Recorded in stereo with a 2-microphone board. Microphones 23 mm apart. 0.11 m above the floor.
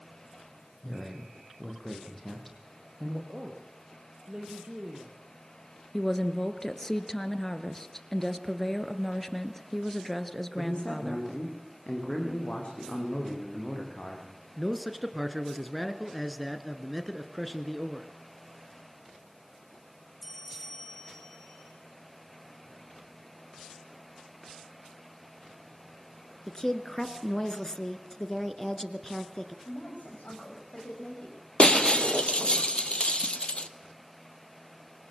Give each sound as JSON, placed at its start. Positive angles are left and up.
{"t": 0.8, "sound": "a man speaking", "side_deg": 10, "distance_m": 4.0}
{"t": 3.3, "sound": "a woman speaking", "side_deg": -35, "distance_m": 3.0}
{"t": 5.9, "sound": "a woman speaking", "side_deg": 20, "distance_m": 1.5}
{"t": 10.6, "sound": "a man speaking", "side_deg": 50, "distance_m": 7.0}
{"t": 14.6, "sound": "a man speaking", "side_deg": 0, "distance_m": 1.2}
{"t": 20.2, "sound": "a bell", "side_deg": 10, "distance_m": 2.0}
{"t": 26.5, "sound": "a woman speaking", "side_deg": 30, "distance_m": 1.4}
{"t": 29.6, "sound": "a woman speaking", "side_deg": 80, "distance_m": 9.0}
{"t": 31.6, "sound": "breaking glass", "side_deg": 55, "distance_m": 1.2}